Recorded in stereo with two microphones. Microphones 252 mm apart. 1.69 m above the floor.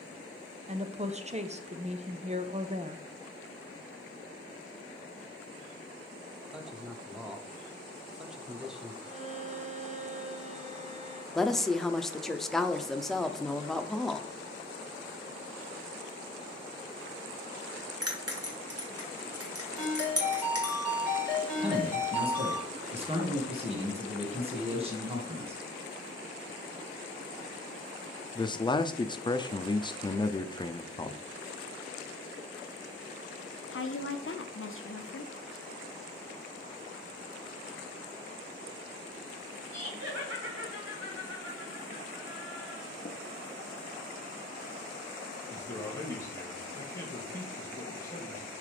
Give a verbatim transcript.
and a post-chase could meet him here or there. Such is not the law. Such a condition. Let us see how much the church scholars themselves know about Paul. Starting the proceedings of the Reconciliation Conference. This last expression leads to another train of thought. How do you like that, Master Humphrey? If there are any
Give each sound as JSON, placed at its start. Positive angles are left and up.
{"t": 0.7, "sound": "a woman speaking", "side_deg": -25, "distance_m": 0.7}
{"t": 6.5, "sound": "a man speaking", "side_deg": -5, "distance_m": 0.8}
{"t": 9.0, "sound": "a violin", "side_deg": -25, "distance_m": 0.9}
{"t": 11.3, "sound": "a woman speaking", "side_deg": 0, "distance_m": 0.6}
{"t": 18.0, "sound": "a bell", "side_deg": -65, "distance_m": 1.7}
{"t": 19.8, "sound": "a ringtone", "side_deg": 5, "distance_m": 3.5}
{"t": 21.6, "sound": "a man speaking", "side_deg": -25, "distance_m": 1.7}
{"t": 28.4, "sound": "a man speaking", "side_deg": 20, "distance_m": 0.5}
{"t": 33.7, "sound": "a woman speaking", "side_deg": 55, "distance_m": 0.9}
{"t": 39.7, "sound": "laughter", "side_deg": -60, "distance_m": 4.5}
{"t": 43.0, "sound": "tapping", "side_deg": 30, "distance_m": 1.1}
{"t": 45.5, "sound": "a man speaking", "side_deg": 10, "distance_m": 2.0}